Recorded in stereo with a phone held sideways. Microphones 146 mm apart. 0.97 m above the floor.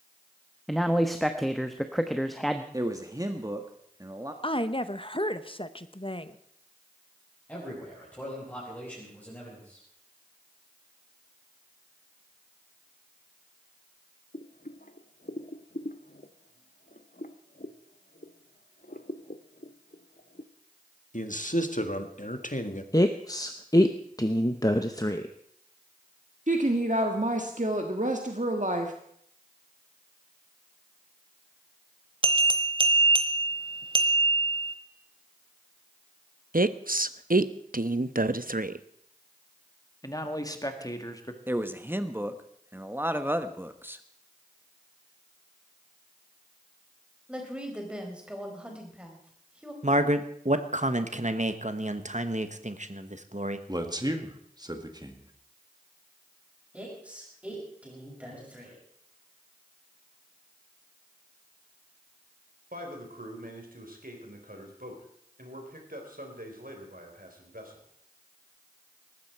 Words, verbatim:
And not only spectators, but cricketers had... There was a hymn book and a lot... I never heard of such a thing. Everywhere, a toiling population was in evidence. He insisted on entertaining it. It's eighteen thirty-three. She can eat out of my skillet the rest of her life. It's eighteen thirty-three. And not only spectators, but there was a hymn book and a lot of other books. Let Reed the Binns go on the hunting path. Will... Margaret, what comment can I make on the untimely extinction of this glory? Let's hear, said the king. It's eighteen thirty-three. Five of the crew managed to escape in the cutter's boat and were picked up some days later by a passing vessel.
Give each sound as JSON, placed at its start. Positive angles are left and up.
{"t": 0.7, "sound": "a man speaking", "side_deg": 0, "distance_m": 0.9}
{"t": 2.7, "sound": "a man speaking", "side_deg": -25, "distance_m": 1.3}
{"t": 4.4, "sound": "a woman speaking", "side_deg": 35, "distance_m": 0.9}
{"t": 7.5, "sound": "a man speaking", "side_deg": 10, "distance_m": 5.0}
{"t": 14.3, "sound": "boiling", "side_deg": 70, "distance_m": 0.8}
{"t": 21.1, "sound": "a man speaking", "side_deg": 60, "distance_m": 1.8}
{"t": 22.9, "sound": "a woman speaking", "side_deg": 25, "distance_m": 0.8}
{"t": 26.5, "sound": "a woman speaking", "side_deg": -60, "distance_m": 1.5}
{"t": 32.2, "sound": "a bell", "side_deg": -35, "distance_m": 1.1}
{"t": 36.5, "sound": "a woman speaking", "side_deg": -75, "distance_m": 0.9}
{"t": 40.0, "sound": "a man speaking", "side_deg": 25, "distance_m": 2.0}
{"t": 41.5, "sound": "a man speaking", "side_deg": -15, "distance_m": 1.3}
{"t": 47.3, "sound": "a woman speaking", "side_deg": -5, "distance_m": 4.0}
{"t": 49.8, "sound": "a man speaking", "side_deg": -55, "distance_m": 1.3}
{"t": 53.7, "sound": "a man speaking", "side_deg": -30, "distance_m": 2.0}
{"t": 56.7, "sound": "a woman speaking", "side_deg": -10, "distance_m": 7.0}
{"t": 62.7, "sound": "a man speaking", "side_deg": -80, "distance_m": 4.5}